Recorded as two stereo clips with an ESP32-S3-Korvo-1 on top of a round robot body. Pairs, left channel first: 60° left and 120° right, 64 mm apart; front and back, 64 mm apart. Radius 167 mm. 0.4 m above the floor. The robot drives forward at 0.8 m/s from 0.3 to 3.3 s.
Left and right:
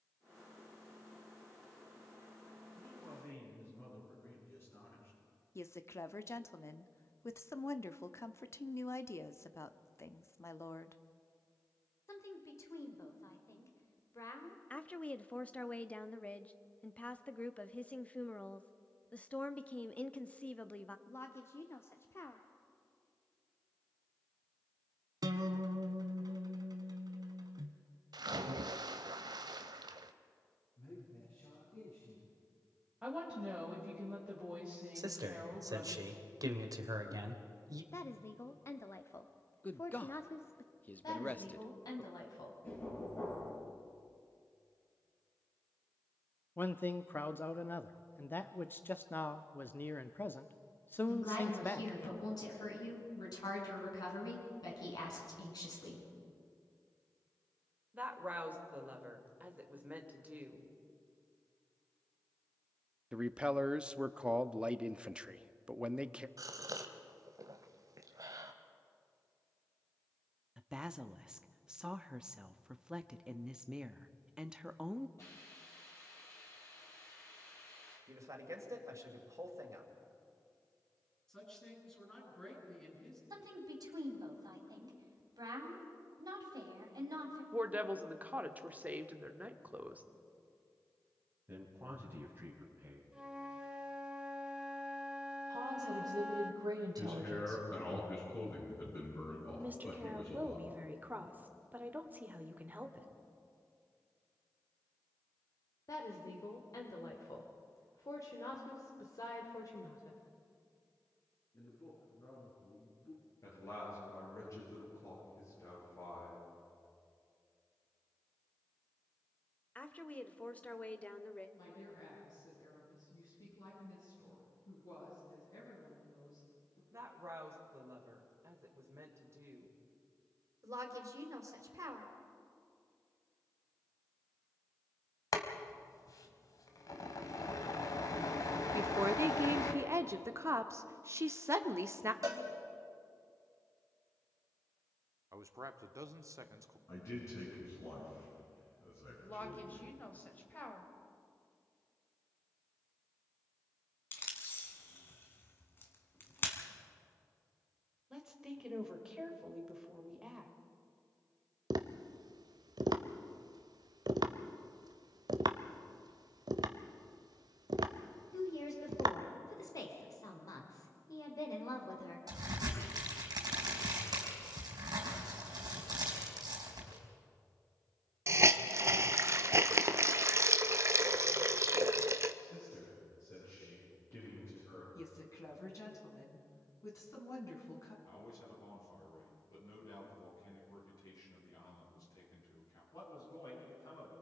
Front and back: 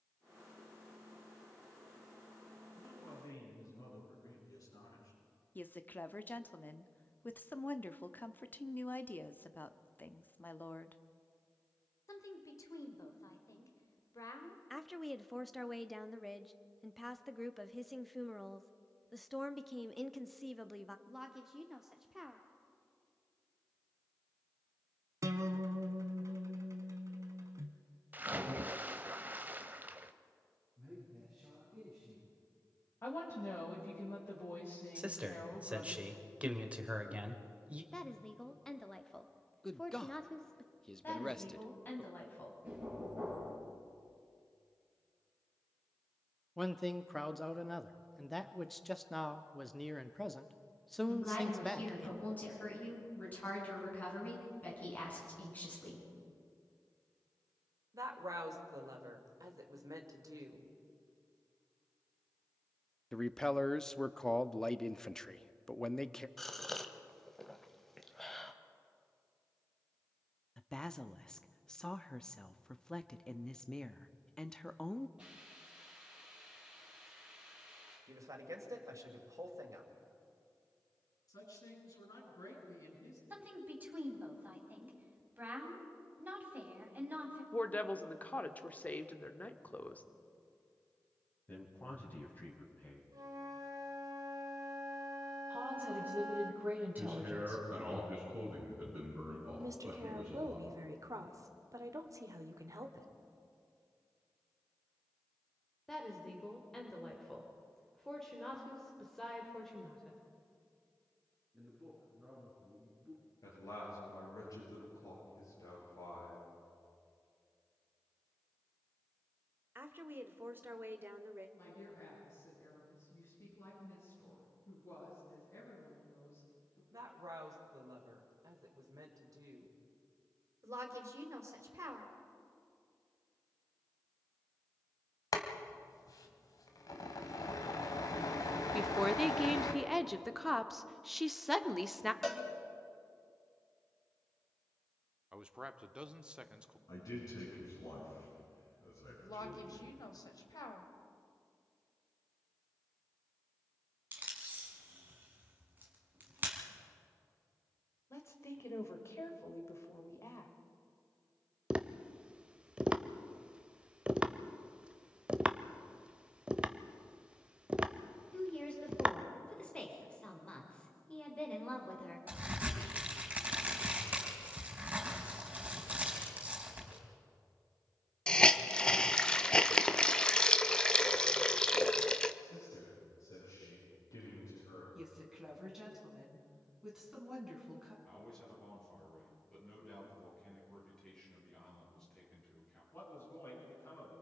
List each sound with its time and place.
2.8 s a man speaking: 10° left, 9.5 m
5.5 s a woman speaking: 45° left, 1.0 m
12.1 s a woman speaking: 25° left, 2 m
14.7 s a woman speaking: 85° left, 1.0 m
21.1 s a woman speaking: 95° left, 1.2 m
25.2 s a guitar: 140° right, 0.9 m
28.1 s a splash: 115° right, 0.7 m
30.8 s a man speaking: 90° left, 9 m
33.0 s a woman speaking: 40° right, 3.5 m
35.0 s a man speaking: 110° right, 2.5 m
37.9 s a woman speaking: 75° left, 1.0 m
39.6 s a man speaking: 70° left, 0.9 m
41.0 s a woman speaking: 60° left, 4.5 m
42.6 s knocking: 110° left, 8 m
46.6 s a man speaking: 85° left, 0.8 m
51.1 s a woman speaking: 65° left, 6.5 m
57.9 s a woman speaking: straight behind, 3 m
63.1 s a man speaking: 70° right, 0.8 m
66.4 s a gasp: 85° right, 1.1 m
70.6 s a woman speaking: 60° right, 0.8 m
75.2 s a hiss: 105° left, 7 m
78.1 s a man speaking: 150° right, 2.5 m
81.3 s a woman speaking: 20° right, 8 m
83.3 s a woman speaking: 120° right, 4 m
87.5 s a woman speaking: 60° right, 1.5 m
91.5 s a man speaking: 60° right, 3.5 m
93.1 s a flute: 165° left, 2.5 m
95.5 s a woman speaking: 120° right, 2.5 m
97.0 s a man speaking: 105° left, 6 m
99.6 s a woman speaking: 175° right, 2 m
105.9 s a woman speaking: 85° left, 2.5 m
111.5 s a man speaking: 95° left, 7 m
113.4 s a man speaking: 25° left, 9 m
119.8 s a woman speaking: 130° left, 1.6 m
121.6 s a woman speaking: 45° left, 7.5 m
126.9 s a woman speaking: 160° right, 2.5 m
130.6 s a woman speaking: 145° right, 3 m
135.3 s boiling: 30° left, 1.4 m
138.7 s a woman speaking: 95° right, 1.3 m
142.2 s a cowbell: 90° right, 4 m
145.3 s a man speaking: 110° right, 1.3 m
146.9 s a man speaking: 20° left, 7 m
149.2 s a woman speaking: straight ahead, 2.5 m
154.1 s tape being pulled: 120° left, 2 m
158.1 s a woman speaking: 40° right, 2.5 m
161.7 s tapping: 105° right, 0.6 m
168.3 s a woman speaking: 70° left, 2.5 m
172.3 s a crack: 115° right, 4.5 m
178.3 s a hiss: 75° right, 1.0 m
182.4 s a man speaking: 15° left, 10 m
184.9 s a woman speaking: 95° left, 5 m
188.1 s a man speaking: 80° left, 9.5 m
192.9 s a man speaking: 50° left, 6.5 m